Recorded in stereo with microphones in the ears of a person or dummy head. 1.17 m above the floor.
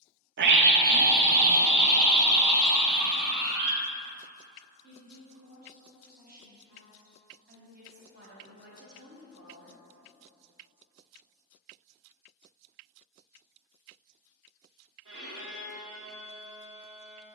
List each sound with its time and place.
0.4 s a scream: 60° right (ahead or behind), 0.5 m; by 3.8 s 55° right (ahead or behind), 2.5 m
4.8 s a woman speaking: 50° right (ahead or behind), 1.2 m
8.1 s a woman speaking: 55° right (ahead or behind), 1.2 m
15.1 s a violin: 65° right (ahead or behind), 1.1 m